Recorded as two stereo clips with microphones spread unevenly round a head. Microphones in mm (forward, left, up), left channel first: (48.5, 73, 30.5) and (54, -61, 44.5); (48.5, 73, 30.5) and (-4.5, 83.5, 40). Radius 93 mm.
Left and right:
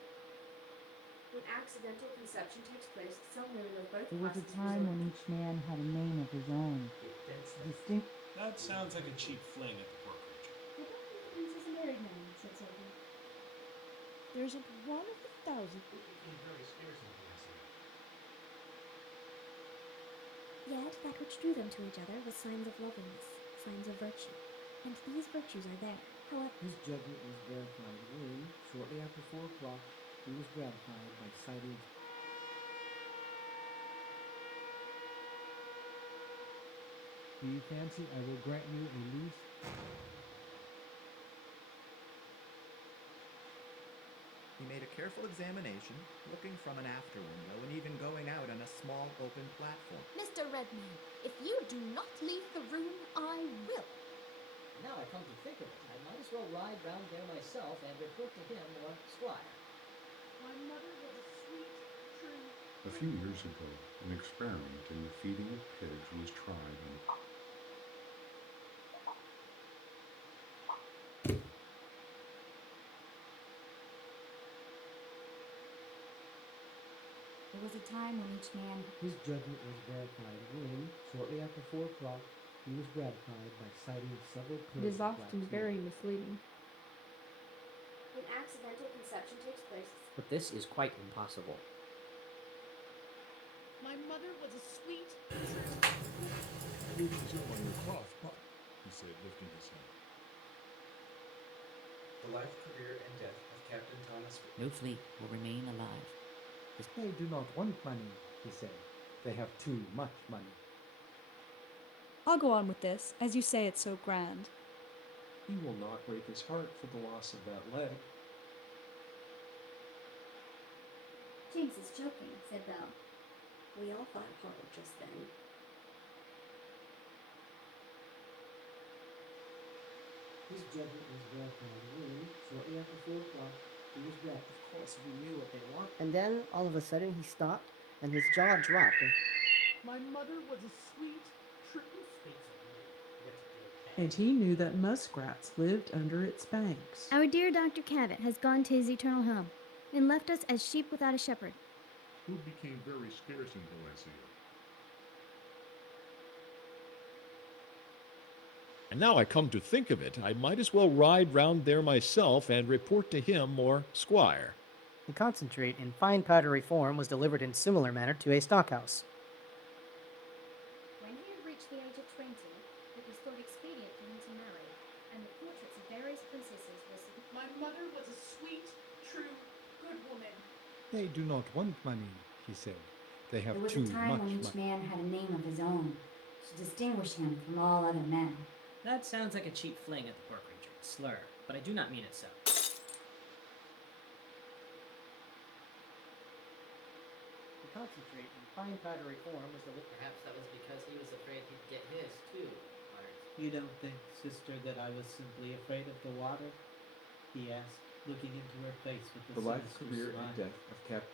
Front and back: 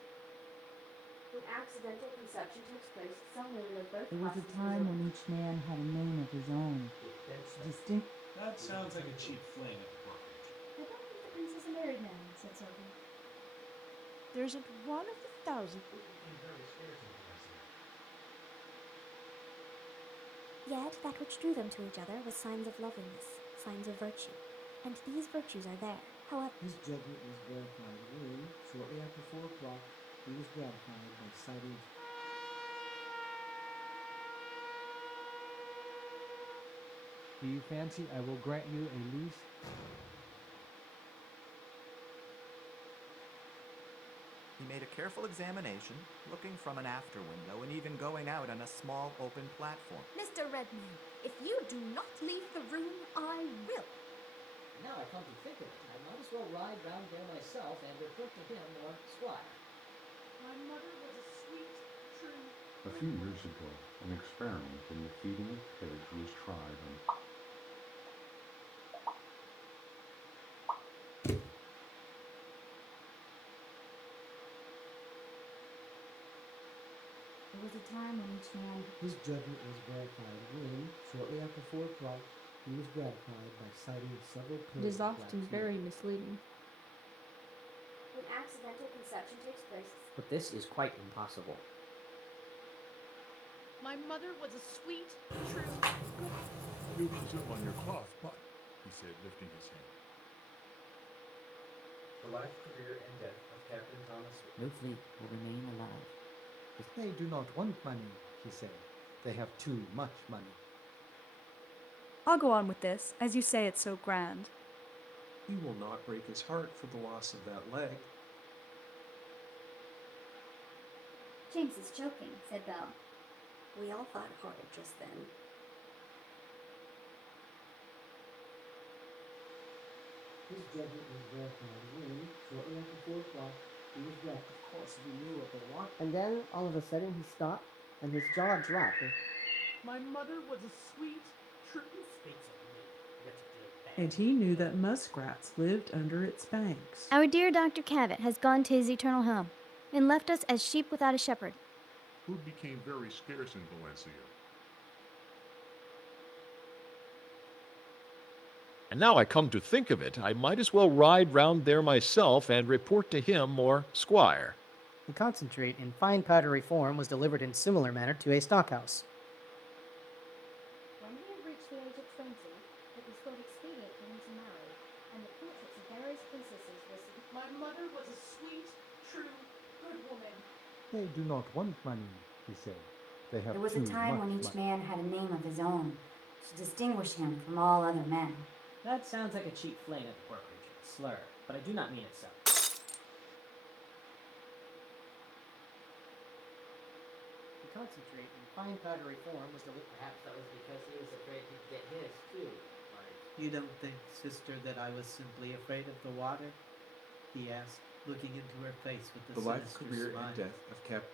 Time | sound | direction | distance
1.3 | a woman speaking | 115° right | 7 m
4.1 | a woman speaking | straight behind | 0.7 m
7.0 | a man speaking | 110° right | 7 m
8.3 | a man speaking | 40° right | 3.5 m
10.8 | a woman speaking | 145° left | 4 m
14.3 | a woman speaking | 115° left | 0.6 m
15.9 | a man speaking | 100° right | 7 m
20.7 | a woman speaking | 125° left | 1.5 m
26.6 | a man speaking | 15° left | 2.0 m
31.9 | a trumpet | 70° left | 3 m
37.4 | a man speaking | 85° left | 0.8 m
39.6 | an explosion | 20° right | 1.7 m
44.6 | a man speaking | 135° left | 1.3 m
50.1 | a woman speaking | 30° left | 1.6 m
54.7 | a man speaking | 160° right | 4 m
60.4 | a woman speaking | 165° left | 4 m
62.8 | a man speaking | 95° right | 3 m
67.1 | a pop | 100° left | 4 m
71.2 | a thud | 20° left | 1.7 m
77.5 | a woman speaking | 40° right | 3 m
79.0 | a man speaking | 175° right | 1.8 m
84.8 | a woman speaking | 175° left | 1.3 m
88.1 | a woman speaking | 150° right | 5 m
90.2 | a man speaking | 150° right | 1.2 m
93.8 | a woman speaking | 65° left | 1.7 m
95.3 | ticking | 125° right | 8 m
97.0 | a man speaking | 50° left | 1.3 m
102.2 | a man speaking | 115° right | 8 m
104.6 | a man speaking | 50° right | 1.4 m
107.0 | a man speaking | 170° left | 1.7 m
112.3 | a woman speaking | 45° left | 0.8 m
115.5 | a man speaking | 155° left | 2 m
121.5 | a woman speaking | 100° left | 3.5 m
123.8 | a woman speaking | 140° left | 6.5 m
130.5 | a man speaking | 100° right | 4.5 m
134.5 | a woman speaking | 135° right | 2.5 m
136.0 | a man speaking | 60° right | 1.2 m
138.1 | a bird | 80° right | 1.0 m
139.8 | a woman speaking | 40° left | 1.8 m
141.9 | a man speaking | 125° left | 5.5 m
144.0 | a woman speaking | 25° left | 1.0 m
147.1 | a woman speaking | 90° left | 0.6 m
152.3 | a man speaking | 95° left | 1.7 m
158.9 | a man speaking | 65° left | 0.6 m
165.1 | a man speaking | 20° left | 0.6 m
171.0 | a man speaking | 120° right | 3 m
177.3 | a woman speaking | 135° right | 6.5 m
180.9 | a man speaking | 80° right | 0.7 m
183.5 | a woman speaking | 135° left | 6 m
188.8 | a man speaking | 120° right | 2 m
192.5 | breaking glass | 95° left | 1.1 m
197.6 | a man speaking | 175° left | 2.5 m
199.9 | a man speaking | 100° right | 6.5 m
203.4 | a man speaking | 155° left | 3 m
209.3 | a man speaking | 165° left | 2.0 m